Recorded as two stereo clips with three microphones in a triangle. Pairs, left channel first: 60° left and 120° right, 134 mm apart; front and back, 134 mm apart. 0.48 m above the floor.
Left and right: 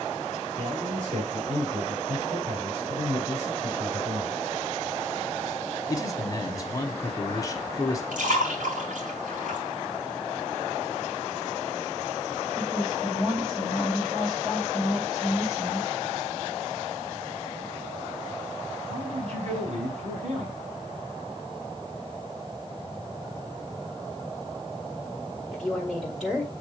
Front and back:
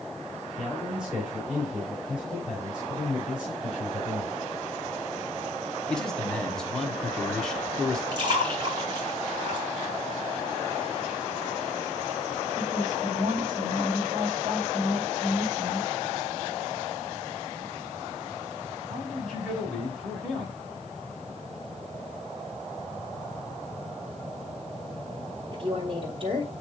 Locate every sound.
0.6 s a man speaking: 95° right, 1.7 m
5.9 s a man speaking: 80° left, 1.2 m
8.1 s a splash: 125° right, 2.5 m
12.6 s a woman speaking: 175° right, 2 m
18.9 s a man speaking: 85° right, 4 m
25.5 s a woman speaking: 150° left, 1.5 m